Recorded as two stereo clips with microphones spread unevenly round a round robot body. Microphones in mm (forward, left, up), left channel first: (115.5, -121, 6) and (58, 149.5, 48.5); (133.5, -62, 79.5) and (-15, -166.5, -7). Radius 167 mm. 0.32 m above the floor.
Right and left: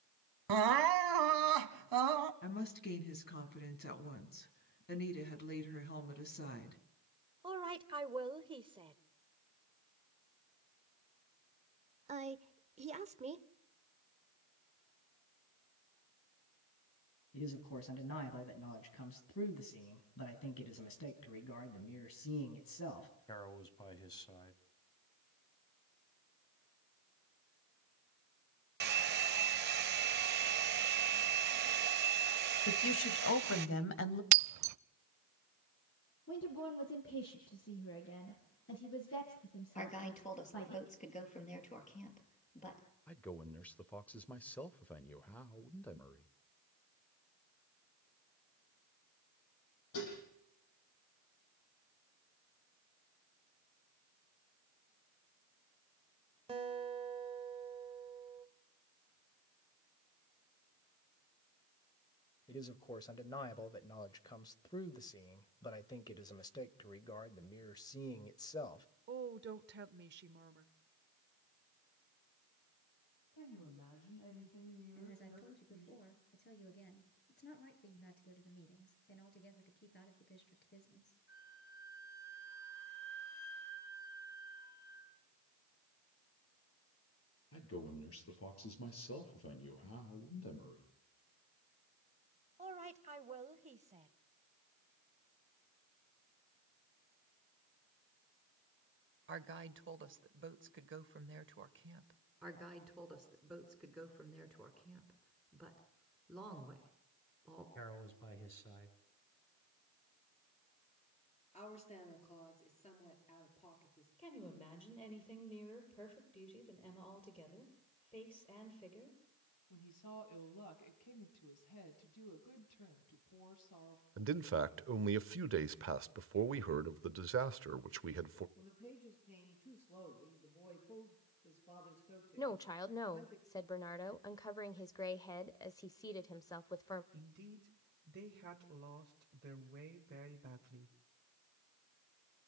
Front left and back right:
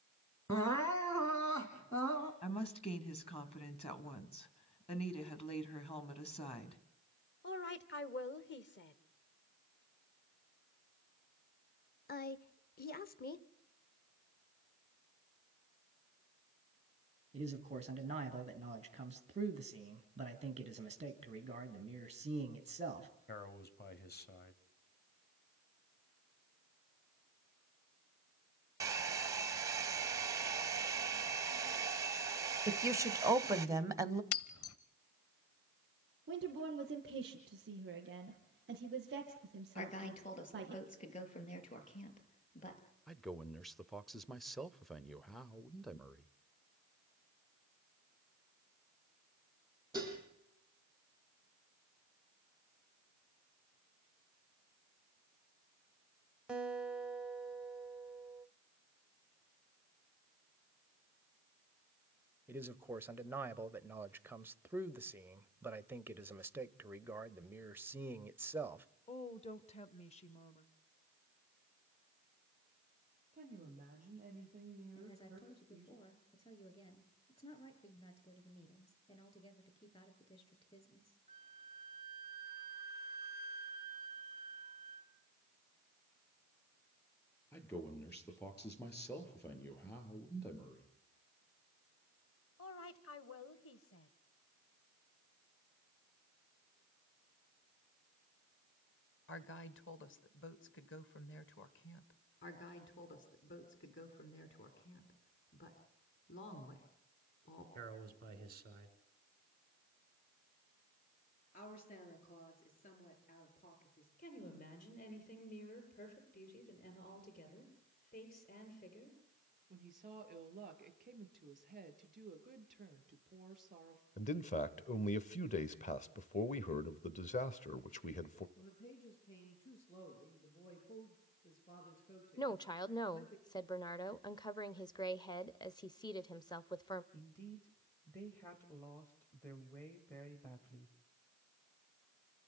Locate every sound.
0.5 s crying: 120° left, 1.2 m
2.4 s a woman speaking: 35° right, 3.5 m
7.4 s a woman speaking: 30° left, 1.3 m
12.1 s a woman speaking: 55° left, 0.9 m
17.3 s a man speaking: 115° right, 2.5 m
23.3 s a man speaking: 10° right, 2.5 m
28.8 s a hair dryer: 160° left, 0.7 m
32.7 s a woman speaking: 100° right, 1.9 m
34.3 s breaking glass: 75° left, 0.6 m
36.3 s a woman speaking: 135° right, 5 m
39.8 s a woman speaking: 15° right, 7.5 m
43.1 s a man speaking: 135° right, 0.9 m
49.9 s dishes clattering: 75° right, 9 m
56.5 s a guitar: 175° left, 1.0 m
62.5 s a man speaking: 130° right, 1.0 m
69.1 s a woman speaking: 110° left, 0.9 m
73.3 s a woman speaking: 100° right, 9.5 m
75.0 s a woman speaking: 25° right, 6.5 m
81.3 s a flute: 160° right, 2.5 m
87.5 s a man speaking: 40° right, 7 m
92.6 s a woman speaking: 35° left, 1.8 m
99.3 s a woman speaking: 65° left, 1.7 m
102.4 s a woman speaking: 10° left, 4 m
107.8 s a man speaking: 155° right, 4.5 m
111.5 s a woman speaking: 10° right, 8.5 m
114.2 s a woman speaking: 10° right, 9.5 m
119.7 s a woman speaking: 110° right, 6 m
124.2 s a man speaking: 105° left, 1.0 m
128.6 s a man speaking: 15° right, 7 m
132.4 s a woman speaking: 70° right, 0.9 m
137.1 s a man speaking: 145° left, 1.7 m